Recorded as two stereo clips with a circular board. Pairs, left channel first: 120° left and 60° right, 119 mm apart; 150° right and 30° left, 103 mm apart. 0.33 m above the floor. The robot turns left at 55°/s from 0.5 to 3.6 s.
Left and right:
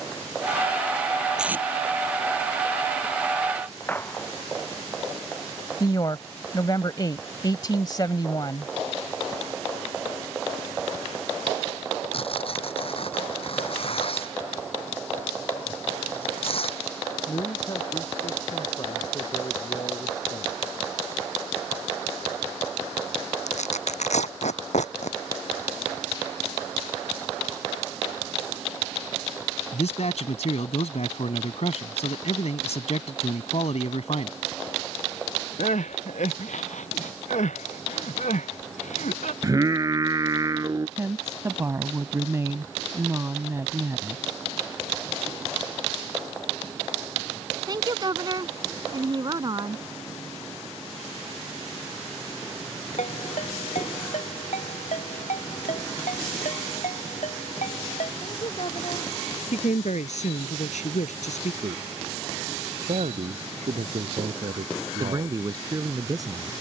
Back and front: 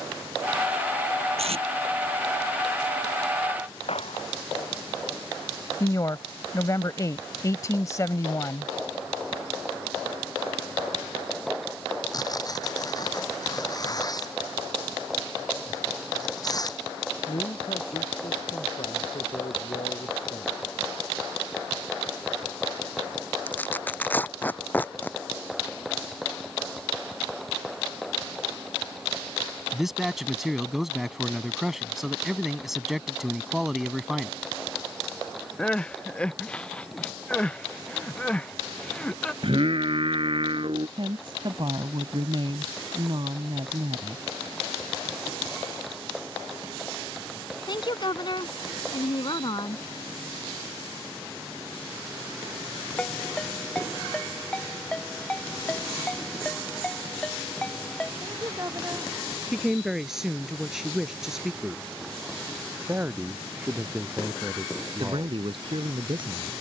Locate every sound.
1.4 s tape being pulled: 25° left; by 1.6 s 10° left
3.9 s a gunshot: 165° right
5.8 s a woman speaking: 165° left
12.1 s tearing paper: 160° left
17.3 s a man speaking: 175° left
23.5 s tearing paper: 135° left
29.7 s a man speaking: 115° left
35.6 s crying: 130° left
39.4 s singing: straight ahead
41.0 s a woman speaking: 5° left
47.7 s a woman speaking: 110° right
53.0 s a ringtone: 130° left
58.2 s a woman speaking: 90° left
59.5 s a woman speaking: 115° left
61.6 s a man speaking: 40° right
65.0 s a man speaking: straight ahead